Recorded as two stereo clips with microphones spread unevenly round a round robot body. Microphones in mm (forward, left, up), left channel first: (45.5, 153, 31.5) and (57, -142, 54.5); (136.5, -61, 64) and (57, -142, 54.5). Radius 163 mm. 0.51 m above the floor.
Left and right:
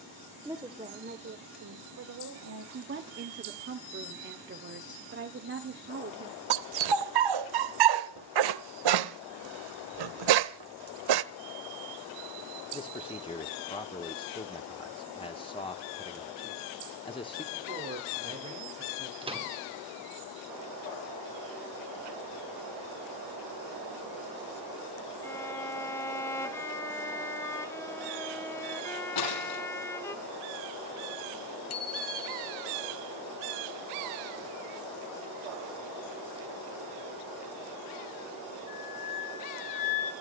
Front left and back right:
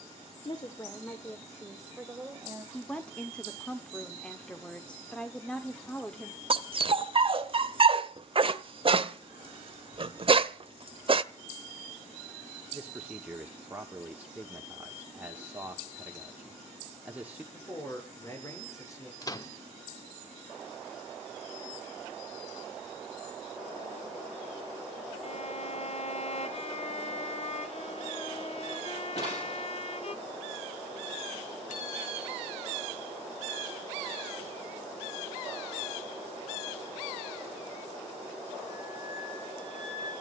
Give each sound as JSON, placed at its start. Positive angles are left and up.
{"t": 0.5, "sound": "a woman speaking", "azimuth_deg": -5, "distance_m": 2.0}
{"t": 2.7, "sound": "a woman speaking", "azimuth_deg": -35, "distance_m": 1.7}
{"t": 6.5, "sound": "a dog barking", "azimuth_deg": -90, "distance_m": 1.1}
{"t": 12.7, "sound": "a man speaking", "azimuth_deg": 155, "distance_m": 0.9}
{"t": 17.5, "sound": "a man speaking", "azimuth_deg": -20, "distance_m": 8.0}
{"t": 19.2, "sound": "a microwave", "azimuth_deg": -15, "distance_m": 1.2}
{"t": 25.2, "sound": "a violin", "azimuth_deg": 10, "distance_m": 1.7}
{"t": 29.1, "sound": "breaking glass", "azimuth_deg": 110, "distance_m": 8.5}
{"t": 31.7, "sound": "a bicycle bell", "azimuth_deg": 50, "distance_m": 3.0}
{"t": 38.7, "sound": "a flute", "azimuth_deg": 80, "distance_m": 10.0}